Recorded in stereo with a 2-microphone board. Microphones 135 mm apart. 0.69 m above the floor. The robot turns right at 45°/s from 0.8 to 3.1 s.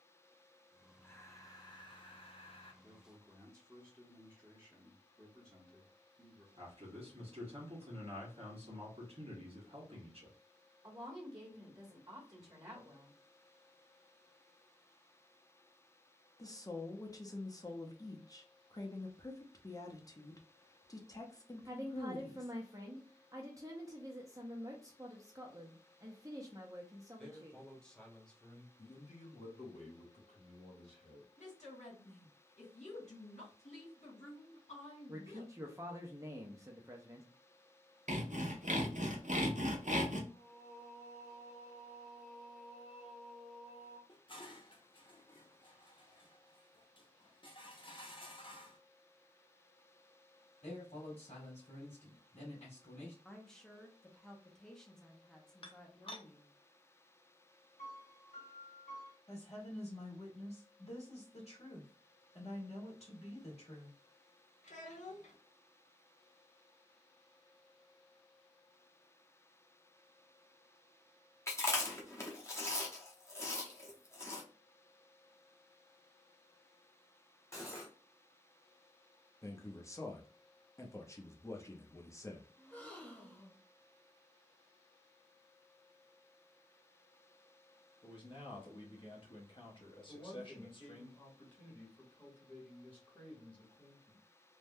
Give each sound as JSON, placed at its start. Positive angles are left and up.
{"t": 1.0, "sound": "breathing", "azimuth_deg": 20, "distance_m": 0.6}
{"t": 2.8, "sound": "a man speaking", "side_deg": -10, "distance_m": 0.9}
{"t": 6.6, "sound": "a man speaking", "side_deg": -50, "distance_m": 1.2}
{"t": 10.8, "sound": "a woman speaking", "side_deg": -30, "distance_m": 1.4}
{"t": 16.4, "sound": "a woman speaking", "side_deg": 30, "distance_m": 0.6}
{"t": 21.7, "sound": "a woman speaking", "side_deg": -25, "distance_m": 0.6}
{"t": 27.2, "sound": "a man speaking", "side_deg": 5, "distance_m": 1.1}
{"t": 28.8, "sound": "a man speaking", "side_deg": 60, "distance_m": 1.9}
{"t": 31.4, "sound": "a woman speaking", "side_deg": 65, "distance_m": 2.0}
{"t": 35.1, "sound": "a man speaking", "side_deg": -25, "distance_m": 0.5}
{"t": 38.1, "sound": "sawing", "side_deg": -75, "distance_m": 0.7}
{"t": 40.3, "sound": "singing", "side_deg": 55, "distance_m": 1.9}
{"t": 44.1, "sound": "dishes clattering", "side_deg": 40, "distance_m": 0.7}
{"t": 50.6, "sound": "a man speaking", "side_deg": 55, "distance_m": 1.7}
{"t": 53.2, "sound": "a woman speaking", "side_deg": 5, "distance_m": 0.7}
{"t": 55.6, "sound": "dishes clattering", "side_deg": 45, "distance_m": 0.5}
{"t": 57.8, "sound": "a piano", "side_deg": 55, "distance_m": 1.8}
{"t": 59.3, "sound": "a woman speaking", "side_deg": 55, "distance_m": 1.6}
{"t": 64.6, "sound": "a child speaking", "side_deg": 75, "distance_m": 1.3}
{"t": 71.5, "sound": "chewing", "side_deg": 20, "distance_m": 0.8}
{"t": 77.5, "sound": "cutlery clinking", "side_deg": 20, "distance_m": 1.0}
{"t": 79.4, "sound": "a man speaking", "side_deg": 25, "distance_m": 0.7}
{"t": 82.6, "sound": "a gasp", "side_deg": 10, "distance_m": 0.8}
{"t": 88.0, "sound": "a man speaking", "side_deg": 40, "distance_m": 1.0}
{"t": 90.1, "sound": "a man speaking", "side_deg": 15, "distance_m": 1.4}